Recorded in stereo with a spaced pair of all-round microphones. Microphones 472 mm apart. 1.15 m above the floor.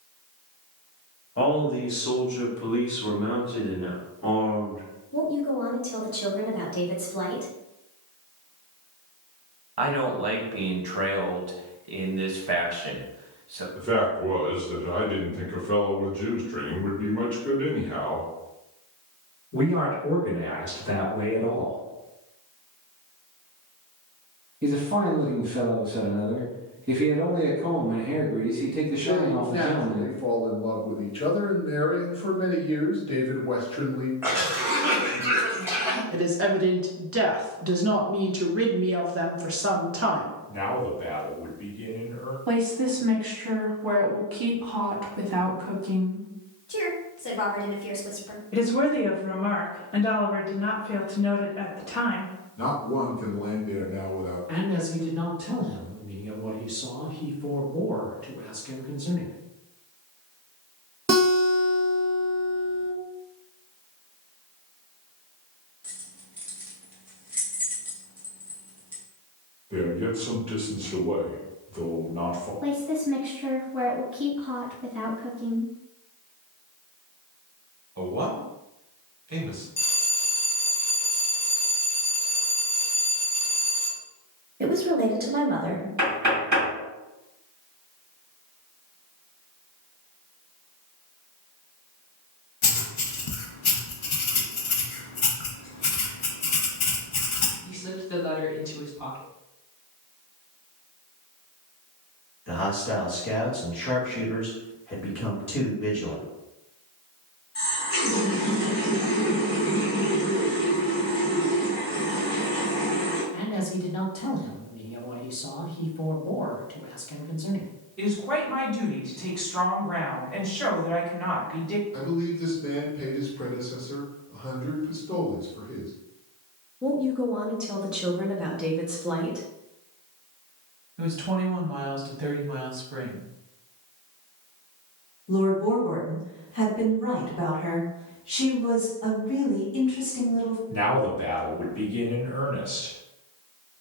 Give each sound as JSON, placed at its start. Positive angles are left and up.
{"t": 1.4, "sound": "a man speaking", "side_deg": 30, "distance_m": 0.8}
{"t": 5.1, "sound": "a woman speaking", "side_deg": 45, "distance_m": 0.9}
{"t": 9.8, "sound": "a man speaking", "side_deg": -55, "distance_m": 0.7}
{"t": 13.8, "sound": "a man speaking", "side_deg": 5, "distance_m": 1.1}
{"t": 19.5, "sound": "a man speaking", "side_deg": 40, "distance_m": 1.4}
{"t": 24.6, "sound": "a man speaking", "side_deg": -20, "distance_m": 1.4}
{"t": 29.0, "sound": "a man speaking", "side_deg": 10, "distance_m": 0.8}
{"t": 34.2, "sound": "a cough", "side_deg": -5, "distance_m": 1.1}
{"t": 36.1, "sound": "a woman speaking", "side_deg": -30, "distance_m": 0.7}
{"t": 40.5, "sound": "a man speaking", "side_deg": 45, "distance_m": 1.2}
{"t": 42.5, "sound": "a woman speaking", "side_deg": -50, "distance_m": 0.8}
{"t": 46.7, "sound": "a woman speaking", "side_deg": 60, "distance_m": 1.0}
{"t": 48.5, "sound": "a woman speaking", "side_deg": 15, "distance_m": 0.6}
{"t": 52.6, "sound": "a man speaking", "side_deg": 40, "distance_m": 0.8}
{"t": 54.5, "sound": "a man speaking", "side_deg": 45, "distance_m": 1.4}
{"t": 61.1, "sound": "a guitar", "side_deg": -35, "distance_m": 1.0}
{"t": 65.8, "sound": "keys jangling", "side_deg": -5, "distance_m": 0.7}
{"t": 69.7, "sound": "a man speaking", "side_deg": -10, "distance_m": 1.2}
{"t": 72.6, "sound": "a woman speaking", "side_deg": -25, "distance_m": 1.4}
{"t": 78.0, "sound": "a man speaking", "side_deg": -35, "distance_m": 0.9}
{"t": 79.8, "sound": "a bell", "side_deg": 60, "distance_m": 0.7}
{"t": 84.6, "sound": "a woman speaking", "side_deg": -20, "distance_m": 0.6}
{"t": 86.0, "sound": "knocking", "side_deg": -40, "distance_m": 0.8}
{"t": 92.6, "sound": "writing", "side_deg": 85, "distance_m": 0.6}
{"t": 97.6, "sound": "a woman speaking", "side_deg": 40, "distance_m": 1.5}
{"t": 102.5, "sound": "a man speaking", "side_deg": 40, "distance_m": 1.5}
{"t": 107.5, "sound": "a running tap", "side_deg": 45, "distance_m": 1.1}
{"t": 113.3, "sound": "a man speaking", "side_deg": 80, "distance_m": 0.8}
{"t": 118.0, "sound": "a woman speaking", "side_deg": 0, "distance_m": 1.3}
{"t": 121.9, "sound": "a man speaking", "side_deg": 20, "distance_m": 1.3}
{"t": 126.8, "sound": "a woman speaking", "side_deg": 0, "distance_m": 0.6}
{"t": 131.0, "sound": "a woman speaking", "side_deg": -65, "distance_m": 0.7}
{"t": 135.3, "sound": "a woman speaking", "side_deg": 35, "distance_m": 1.5}
{"t": 140.7, "sound": "a man speaking", "side_deg": 40, "distance_m": 1.4}